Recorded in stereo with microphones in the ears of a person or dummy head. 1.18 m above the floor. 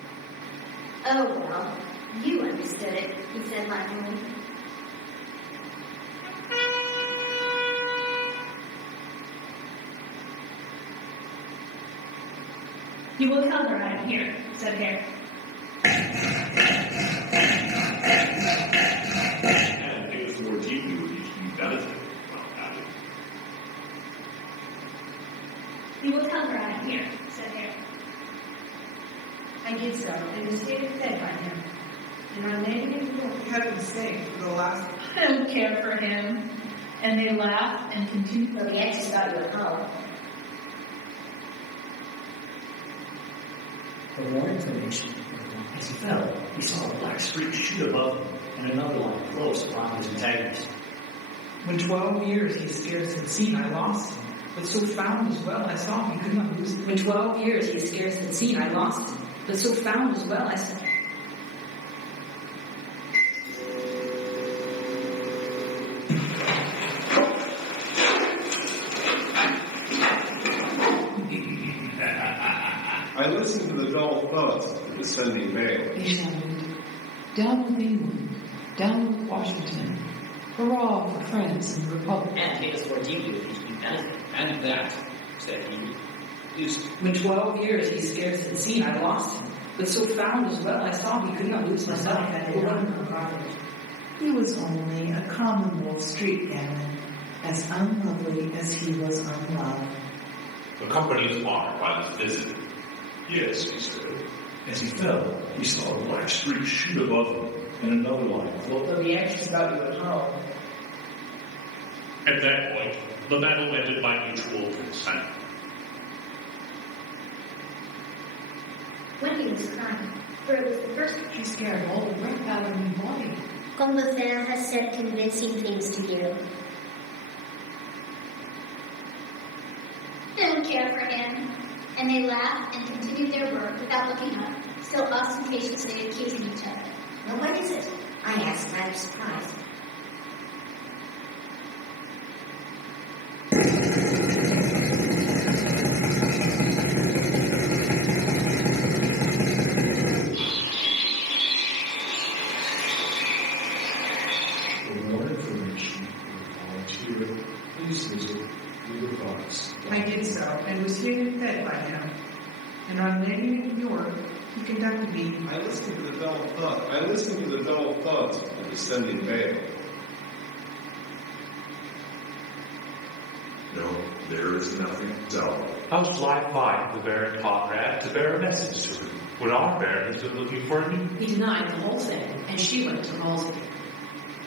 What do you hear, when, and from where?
1.0 s a woman speaking: 10° left (ahead or behind), 1.2 m
6.2 s a trumpet: 10° left (ahead or behind), 0.7 m
13.2 s a woman speaking: 45° right (ahead or behind), 0.8 m
15.8 s sawing: 20° right (ahead or behind), 0.6 m
19.8 s a man speaking: 65° left (ahead or behind), 1.8 m
26.0 s a woman speaking: 50° left (ahead or behind), 1.6 m
29.6 s a woman speaking: 80° right, 1.3 m
33.4 s a woman speaking: 20° right (ahead or behind), 0.6 m
35.0 s a woman speaking: 65° right (ahead or behind), 1.4 m
38.5 s a woman speaking: 45° left (ahead or behind), 1.9 m
44.2 s a man speaking: 50° left (ahead or behind), 0.7 m
45.7 s a man speaking: 20° left (ahead or behind), 1.4 m
51.6 s a man speaking: centre (ahead or behind), 1.1 m
56.8 s a man speaking: 50° right (ahead or behind), 0.8 m
60.8 s a microwave: 65° right (ahead or behind), 1.0 m
66.1 s a zipper: 60° left (ahead or behind), 0.9 m
71.2 s laughter: 25° right (ahead or behind), 0.6 m
73.2 s a man speaking: 10° left (ahead or behind), 0.9 m
76.0 s a woman speaking: centre (ahead or behind), 0.7 m
82.3 s a man speaking: 60° left (ahead or behind), 0.9 m
84.3 s a man speaking: 70° left (ahead or behind), 0.6 m
87.0 s a man speaking: 45° right (ahead or behind), 1.2 m
91.8 s a man speaking: 65° left (ahead or behind), 1.7 m
94.2 s a woman speaking: 15° right (ahead or behind), 0.7 m
100.8 s a man speaking: 35° right (ahead or behind), 1.1 m
103.3 s a man speaking: 85° left, 1.8 m
104.7 s a man speaking: 50° left (ahead or behind), 1.1 m
108.9 s a woman speaking: 20° right (ahead or behind), 1.2 m
112.3 s a man speaking: 60° right (ahead or behind), 0.8 m
119.2 s a woman speaking: 45° right (ahead or behind), 0.9 m
121.3 s a woman speaking: 40° left (ahead or behind), 1.9 m
123.8 s a woman speaking: 50° right (ahead or behind), 0.6 m
130.4 s a woman speaking: 70° left (ahead or behind), 1.1 m
137.2 s a woman speaking: 80° right, 1.5 m
143.5 s a drill: 15° right (ahead or behind), 0.7 m
150.3 s a bird: 65° left (ahead or behind), 1.2 m
154.8 s a man speaking: 30° right (ahead or behind), 1.1 m
159.9 s a woman speaking: 65° right (ahead or behind), 0.8 m
165.4 s a man speaking: 80° right, 1.7 m
166.9 s a man speaking: 65° right (ahead or behind), 1.7 m
173.7 s a man speaking: 45° left (ahead or behind), 0.8 m
175.9 s a man speaking: 10° right (ahead or behind), 0.8 m
181.2 s a woman speaking: 85° right, 1.2 m